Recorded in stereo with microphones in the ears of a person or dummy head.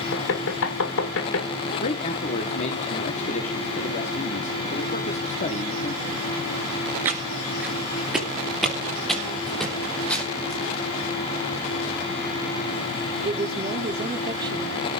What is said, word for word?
Great afterwards made two expeditions to the West Indies for the purpose of studying the country. It was more his own affection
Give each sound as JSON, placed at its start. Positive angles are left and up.
{"t": 0.1, "sound": "knocking", "side_deg": 75, "distance_m": 1.6}
{"t": 1.8, "sound": "a man speaking", "side_deg": 35, "distance_m": 1.2}
{"t": 7.0, "sound": "footsteps", "side_deg": -15, "distance_m": 1.8}
{"t": 13.2, "sound": "a woman speaking", "side_deg": -30, "distance_m": 0.9}